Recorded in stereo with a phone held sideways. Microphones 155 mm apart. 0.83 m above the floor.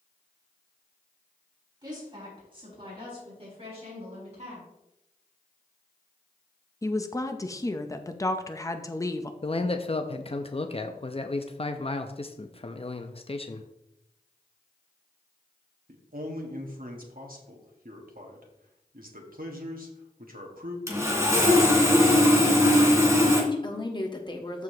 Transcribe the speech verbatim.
This fact supplied us with a fresh angle of attack. He was glad to hear that the doctor had to leave. The land that Philip had come to look at was at least five miles distant from Ilium Station. The only inference possible, he replied, is that pleasures which are approved... He only knew that they were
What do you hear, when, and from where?
1.8 s a woman speaking: 25° right (ahead or behind), 5 m; by 4.7 s 45° right (ahead or behind), 6.5 m
6.8 s a woman speaking: 20° left (ahead or behind), 0.6 m
9.4 s a man speaking: 40° left (ahead or behind), 0.6 m
15.9 s a man speaking: 65° right (ahead or behind), 1.2 m
20.9 s sawing: 20° right (ahead or behind), 1.9 m
23.5 s a woman speaking: 30° left (ahead or behind), 1.3 m